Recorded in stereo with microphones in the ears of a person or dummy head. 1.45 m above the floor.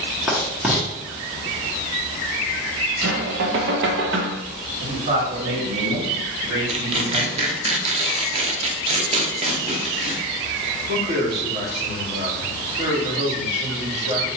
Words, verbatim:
What clear is the maximum uh, clear than those machines in the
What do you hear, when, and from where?
0.3 s writing: 5° right (ahead or behind), 0.8 m
3.0 s knocking: 75° right (ahead or behind), 0.6 m
4.8 s a man speaking: 55° right (ahead or behind), 2 m
6.7 s tearing paper: 40° right (ahead or behind), 0.9 m
10.9 s a man speaking: 35° right (ahead or behind), 1.5 m